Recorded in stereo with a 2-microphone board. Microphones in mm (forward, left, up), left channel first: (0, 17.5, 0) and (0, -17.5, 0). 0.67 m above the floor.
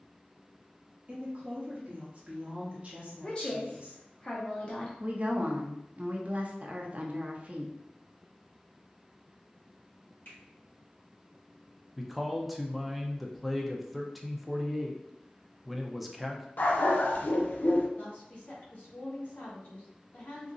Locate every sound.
1.1 s a woman speaking: 30° right (ahead or behind), 1.0 m
3.2 s a woman speaking: 30° left (ahead or behind), 0.7 m
5.0 s a woman speaking: 40° right (ahead or behind), 0.6 m
10.2 s a finger snap: 65° left (ahead or behind), 1.9 m
12.0 s a man speaking: centre (ahead or behind), 0.5 m
16.6 s a dog barking: 55° left (ahead or behind), 0.5 m
18.0 s a woman speaking: 55° left (ahead or behind), 1.5 m